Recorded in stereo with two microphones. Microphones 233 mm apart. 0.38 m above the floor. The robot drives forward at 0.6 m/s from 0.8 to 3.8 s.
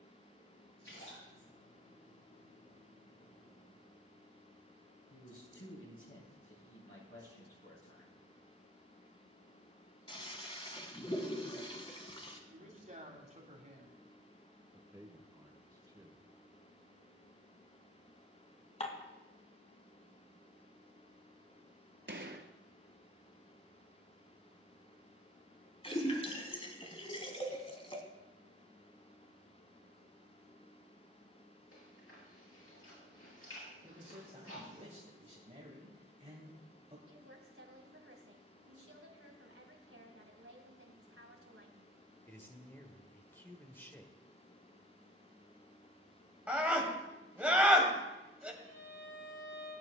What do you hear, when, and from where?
0.8 s a splash: 65° left (ahead or behind), 7 m
5.1 s a man speaking: 65° left (ahead or behind), 3.5 m
10.1 s a toilet flushing: 20° left (ahead or behind), 1.4 m
12.5 s a man speaking: 35° right (ahead or behind), 1.8 m
14.7 s a man speaking: 15° right (ahead or behind), 1.3 m
18.8 s dishes clattering: 30° left (ahead or behind), 1.7 m
22.1 s a gunshot: 50° right (ahead or behind), 1.0 m
25.8 s a splash: 25° left (ahead or behind), 1.4 m
31.7 s chewing: 70° left (ahead or behind), 7.5 m
33.8 s a man speaking: 30° right (ahead or behind), 2.5 m
37.1 s a woman speaking: 65° right (ahead or behind), 2 m
42.3 s a man speaking: 10° left (ahead or behind), 1.2 m
46.5 s a scream: 5° right (ahead or behind), 2.5 m
48.6 s a violin: 60° left (ahead or behind), 7 m